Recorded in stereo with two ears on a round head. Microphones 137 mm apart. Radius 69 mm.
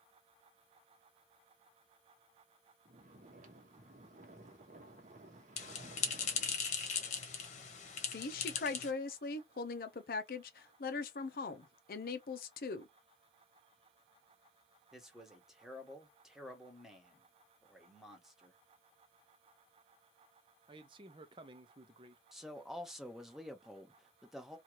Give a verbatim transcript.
See, she cried joyously, holding up a package. Letters from home. In Naples, too. This was a terrible, terrible man, or a monster. I had seen her coming through the grate. So also was Leopold, but the whole,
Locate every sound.
2.9 s snoring: 55° right (ahead or behind), 1.0 m
5.6 s a bell: 50° left (ahead or behind), 0.9 m
8.1 s a woman speaking: 70° left (ahead or behind), 0.6 m
14.9 s a man speaking: 5° right (ahead or behind), 1.0 m
20.7 s a man speaking: 35° right (ahead or behind), 0.6 m
22.3 s a man speaking: centre (ahead or behind), 0.7 m